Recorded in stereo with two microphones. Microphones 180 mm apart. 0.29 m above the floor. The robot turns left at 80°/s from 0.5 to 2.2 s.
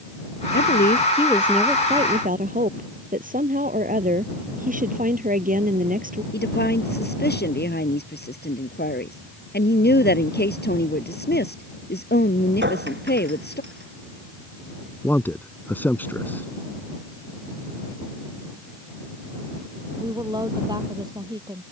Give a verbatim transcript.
I believe he was never quite without a hope that somehow or other he should find her again in the next week. He defined the suspicion behind these persistent inquiries, and he knew that in case Tony were dismissed, his own munificent pay would stop. Wanted, a seamstress. We will load the back of this Mohican.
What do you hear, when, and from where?
0.5 s a woman speaking: 80° left; by 6.2 s 50° right
6.3 s a woman speaking: 65° left (ahead or behind)
12.6 s a clink: 85° right
15.0 s a man speaking: 10° left (ahead or behind)
20.0 s a woman speaking: 25° right (ahead or behind)